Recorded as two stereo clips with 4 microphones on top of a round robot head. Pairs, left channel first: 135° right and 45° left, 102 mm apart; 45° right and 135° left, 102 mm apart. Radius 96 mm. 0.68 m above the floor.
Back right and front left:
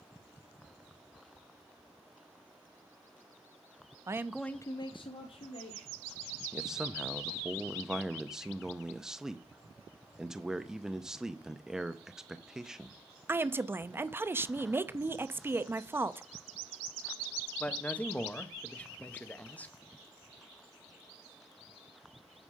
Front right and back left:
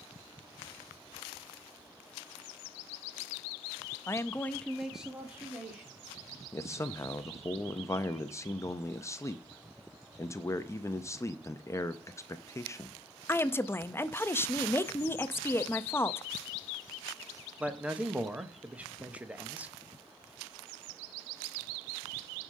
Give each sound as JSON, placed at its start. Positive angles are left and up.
{"t": 4.1, "sound": "a man speaking", "azimuth_deg": 0, "distance_m": 0.7}
{"t": 6.5, "sound": "a man speaking", "azimuth_deg": -30, "distance_m": 0.6}
{"t": 13.3, "sound": "a woman speaking", "azimuth_deg": 0, "distance_m": 0.6}
{"t": 17.6, "sound": "a man speaking", "azimuth_deg": 180, "distance_m": 1.0}